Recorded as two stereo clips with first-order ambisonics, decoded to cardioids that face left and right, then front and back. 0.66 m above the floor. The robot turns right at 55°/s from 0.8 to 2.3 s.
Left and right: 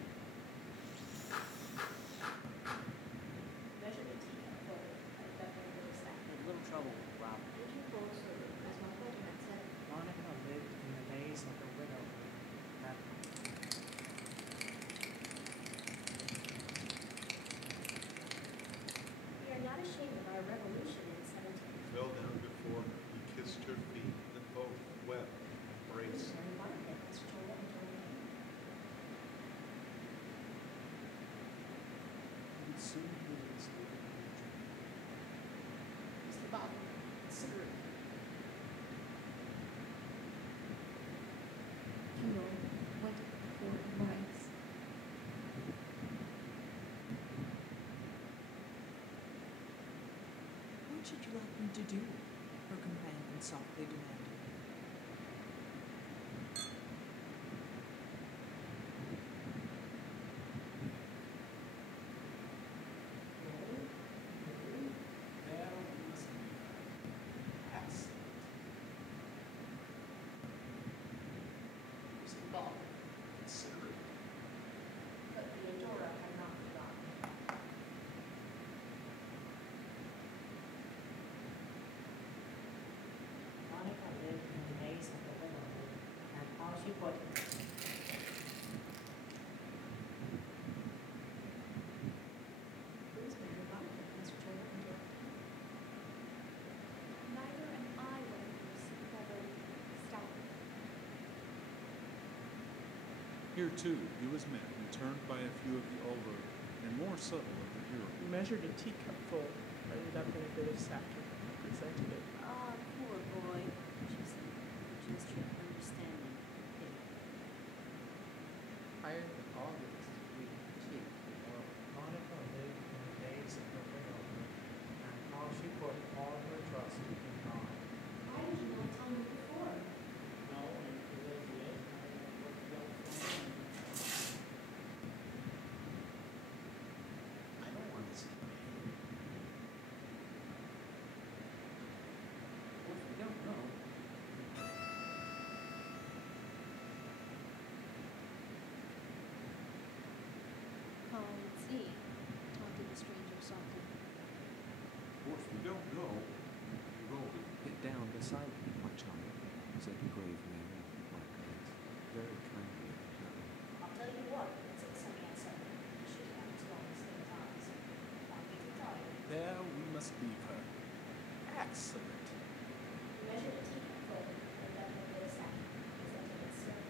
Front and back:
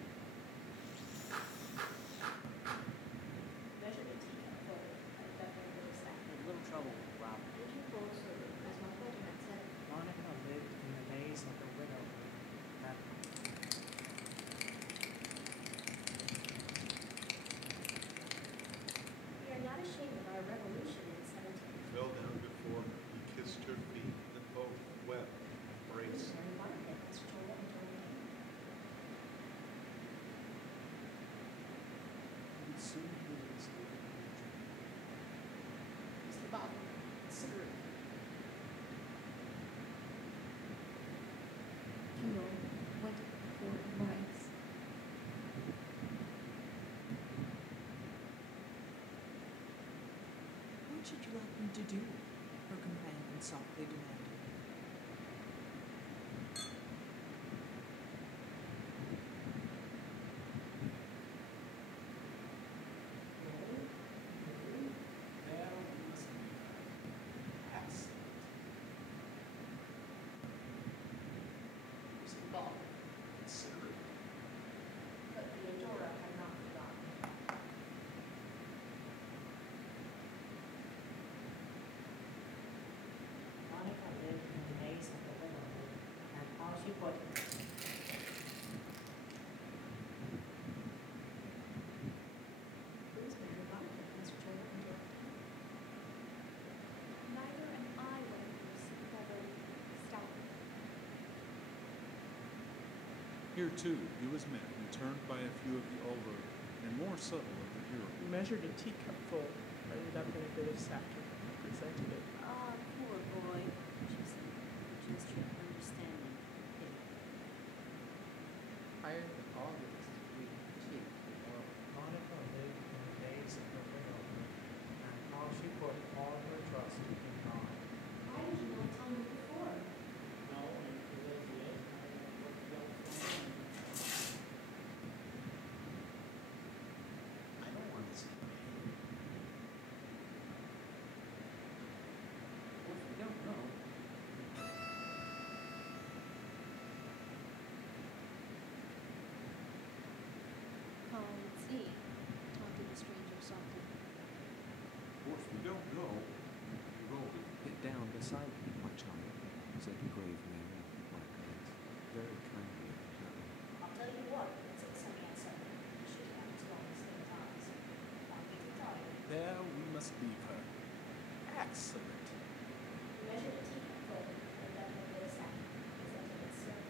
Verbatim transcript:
little trouble, Rob. Monica lived in the maze like a widow. That we are not ashamed of our revolution in seventeen. Fell down before her, he kissed her feet, and both wept and embraced. And soon he was living. Bob, consider it. You know what for advice. What should you like me to do? Her companion softly demanded. Bob, consider it. But Theodora had not forgotten. Monica lived in the maze of the widow, and how she put it. Who's Mary Monica, Mister Jordan? Neither am I one of these clever, stout. Here, too, he was met and turned by a few of the older and more subtle of the heroes. He measured a teacupful, laid it up in a bit of satin, and presented it. Ah, poor boy, she said, just trying understanding. Okay. Hired the August to read the tea. Well, Monica lived in the days of her widowhood, and how she put all her trust in God. Why did you not tell me before? No, and it was it. I don't want to see pain. Well, if you don't know. Come and see, taunted the stranger softly. Well, if you don't know, you rolled it. Get down beside me, my child, said the grave man with the black eyes, very kindly and gently. I'll tell you what, said Sunny and Sunny, shaking out his long, slim eyes. Not be too tired. There we must leave her. Excellent. He measured a teacupful and left a bit of satin, presented it slowly.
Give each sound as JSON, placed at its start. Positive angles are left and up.
{"t": 1.3, "sound": "a clap", "azimuth_deg": 115, "distance_m": 2.0}
{"t": 3.7, "sound": "a woman speaking", "azimuth_deg": -20, "distance_m": 5.0}
{"t": 6.3, "sound": "a man speaking", "azimuth_deg": 65, "distance_m": 1.0}
{"t": 7.6, "sound": "a woman speaking", "azimuth_deg": -70, "distance_m": 1.7}
{"t": 9.9, "sound": "a man speaking", "azimuth_deg": -35, "distance_m": 1.2}
{"t": 13.2, "sound": "a finger snap", "azimuth_deg": -10, "distance_m": 1.1}
{"t": 19.4, "sound": "a woman speaking", "azimuth_deg": 95, "distance_m": 3.5}
{"t": 21.8, "sound": "a man speaking", "azimuth_deg": 145, "distance_m": 1.7}
{"t": 26.0, "sound": "a woman speaking", "azimuth_deg": -160, "distance_m": 4.0}
{"t": 32.6, "sound": "a man speaking", "azimuth_deg": 100, "distance_m": 1.3}
{"t": 36.3, "sound": "a man speaking", "azimuth_deg": -110, "distance_m": 0.9}
{"t": 42.2, "sound": "a woman speaking", "azimuth_deg": -85, "distance_m": 1.7}
{"t": 50.9, "sound": "a woman speaking", "azimuth_deg": 100, "distance_m": 1.0}
{"t": 56.5, "sound": "a clink", "azimuth_deg": -85, "distance_m": 1.0}
{"t": 63.4, "sound": "a woman speaking", "azimuth_deg": -165, "distance_m": 4.5}
{"t": 65.4, "sound": "a man speaking", "azimuth_deg": 160, "distance_m": 3.5}
{"t": 72.2, "sound": "a man speaking", "azimuth_deg": 50, "distance_m": 3.5}
{"t": 75.3, "sound": "a woman speaking", "azimuth_deg": -90, "distance_m": 4.0}
{"t": 77.2, "sound": "a crack", "azimuth_deg": -140, "distance_m": 1.4}
{"t": 83.7, "sound": "a man speaking", "azimuth_deg": 40, "distance_m": 4.0}
{"t": 87.3, "sound": "crushing", "azimuth_deg": -115, "distance_m": 2.5}
{"t": 93.2, "sound": "a woman speaking", "azimuth_deg": -30, "distance_m": 1.9}
{"t": 97.3, "sound": "a woman speaking", "azimuth_deg": -25, "distance_m": 1.9}
{"t": 103.6, "sound": "a man speaking", "azimuth_deg": -100, "distance_m": 0.5}
{"t": 108.2, "sound": "a woman speaking", "azimuth_deg": -60, "distance_m": 0.5}
{"t": 112.4, "sound": "a woman speaking", "azimuth_deg": 25, "distance_m": 1.3}
{"t": 119.0, "sound": "a man speaking", "azimuth_deg": -145, "distance_m": 0.8}
{"t": 121.9, "sound": "a man speaking", "azimuth_deg": -5, "distance_m": 2.0}
{"t": 128.2, "sound": "a woman speaking", "azimuth_deg": -90, "distance_m": 8.0}
{"t": 130.5, "sound": "a man speaking", "azimuth_deg": 160, "distance_m": 2.5}
{"t": 133.1, "sound": "tearing paper", "azimuth_deg": -45, "distance_m": 4.0}
{"t": 137.6, "sound": "a man speaking", "azimuth_deg": -20, "distance_m": 3.0}
{"t": 142.8, "sound": "a man speaking", "azimuth_deg": -115, "distance_m": 1.6}
{"t": 144.5, "sound": "a violin", "azimuth_deg": 70, "distance_m": 3.5}
{"t": 151.1, "sound": "a woman speaking", "azimuth_deg": 135, "distance_m": 1.1}
{"t": 155.2, "sound": "a man speaking", "azimuth_deg": 30, "distance_m": 1.4}
{"t": 157.6, "sound": "a man speaking", "azimuth_deg": -35, "distance_m": 0.5}
{"t": 163.8, "sound": "a woman speaking", "azimuth_deg": 10, "distance_m": 5.0}
{"t": 169.3, "sound": "a man speaking", "azimuth_deg": 15, "distance_m": 0.7}
{"t": 173.2, "sound": "a woman speaking", "azimuth_deg": -75, "distance_m": 6.0}